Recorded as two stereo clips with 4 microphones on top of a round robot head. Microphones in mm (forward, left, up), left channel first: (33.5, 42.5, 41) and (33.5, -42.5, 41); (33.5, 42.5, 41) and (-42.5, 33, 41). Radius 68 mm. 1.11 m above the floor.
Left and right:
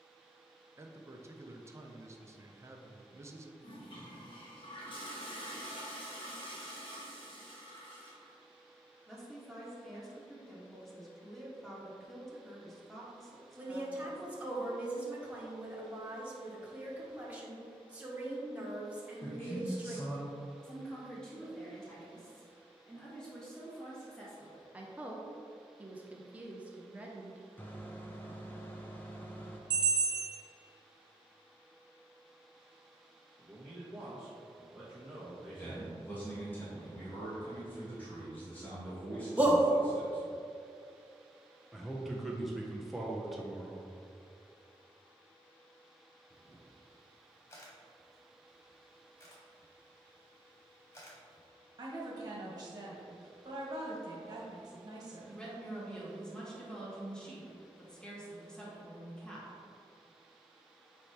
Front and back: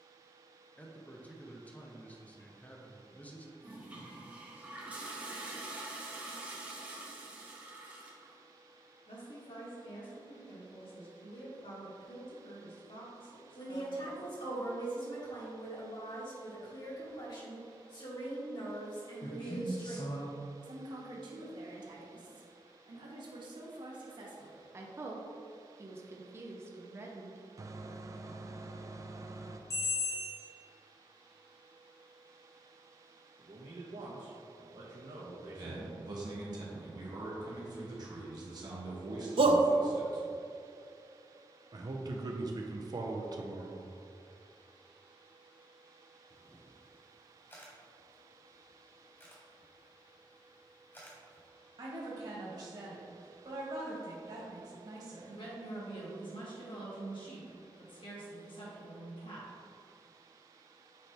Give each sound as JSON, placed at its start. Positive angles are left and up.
{"t": 0.8, "sound": "a man speaking", "azimuth_deg": -55, "distance_m": 0.9}
{"t": 3.6, "sound": "a toilet flushing", "azimuth_deg": 115, "distance_m": 1.6}
{"t": 9.1, "sound": "a woman speaking", "azimuth_deg": 5, "distance_m": 2.0}
{"t": 13.6, "sound": "a woman speaking", "azimuth_deg": -15, "distance_m": 2.0}
{"t": 19.2, "sound": "a man speaking", "azimuth_deg": 30, "distance_m": 1.1}
{"t": 20.6, "sound": "a woman speaking", "azimuth_deg": 170, "distance_m": 1.7}
{"t": 24.7, "sound": "a woman speaking", "azimuth_deg": -150, "distance_m": 0.7}
{"t": 27.6, "sound": "a microwave", "azimuth_deg": 155, "distance_m": 0.6}
{"t": 29.7, "sound": "a bell", "azimuth_deg": -50, "distance_m": 1.0}
{"t": 33.4, "sound": "a man speaking", "azimuth_deg": -170, "distance_m": 1.2}
{"t": 35.5, "sound": "a man speaking", "azimuth_deg": 160, "distance_m": 1.8}
{"t": 39.4, "sound": "a shout", "azimuth_deg": -165, "distance_m": 0.8}
{"t": 41.7, "sound": "a man speaking", "azimuth_deg": 180, "distance_m": 0.8}
{"t": 46.3, "sound": "a camera shutter", "azimuth_deg": 55, "distance_m": 1.1}
{"t": 51.8, "sound": "a woman speaking", "azimuth_deg": -135, "distance_m": 1.6}
{"t": 55.3, "sound": "a woman speaking", "azimuth_deg": 10, "distance_m": 2.0}